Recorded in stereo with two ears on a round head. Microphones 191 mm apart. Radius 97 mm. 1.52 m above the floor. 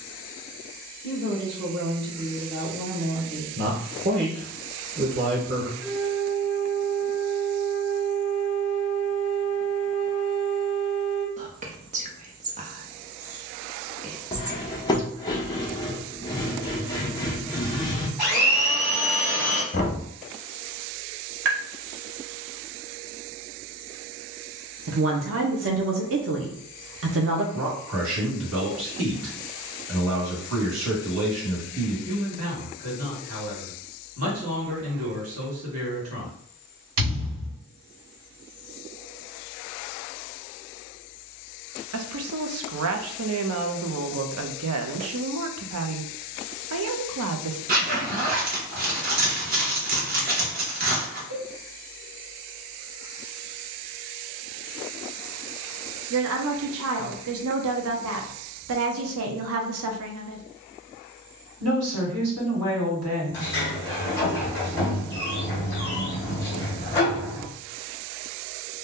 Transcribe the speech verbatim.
You voters were willing to be without one or more of these. Not quite, replied Purr. Look into its eyes. It's dead. At one time, the center was in Italy. At another, rock crushing develops heat and allows a freer circulation of heated. Human power could not, however, much longer endure so severe a trial. As Priscilla scratched the name out of the rulebook again, she remarked to Patty, I am glad this is... You're an unlucky child. There's no doubt about that. But as you say, you'll have the suffering of it. No, sir. He's been away all day.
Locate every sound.
1.0 s a woman speaking: 55° right (ahead or behind), 0.9 m
3.6 s a man speaking: 45° right (ahead or behind), 0.8 m
5.8 s a flute: 10° right (ahead or behind), 1.1 m
11.4 s whispering: 35° right (ahead or behind), 0.6 m
14.3 s cutlery clinking: 20° left (ahead or behind), 0.7 m
18.2 s a blender: 35° right (ahead or behind), 1.9 m
19.7 s knocking: 40° left (ahead or behind), 0.8 m
21.4 s tapping: 55° right (ahead or behind), 0.7 m
24.9 s a woman speaking: 65° right (ahead or behind), 0.6 m
27.5 s a man speaking: 70° right (ahead or behind), 1.6 m
32.0 s a man speaking: 75° right (ahead or behind), 1.5 m
37.0 s a thud: 60° right (ahead or behind), 1.9 m
41.9 s a woman speaking: 70° right (ahead or behind), 0.5 m
47.7 s a zipper: 45° right (ahead or behind), 1.0 m
51.3 s a cowbell: 75° right (ahead or behind), 1.5 m
56.1 s a woman speaking: 75° right (ahead or behind), 0.6 m
61.6 s a woman speaking: 75° right (ahead or behind), 1.7 m
63.3 s a sliding door: 15° left (ahead or behind), 1.3 m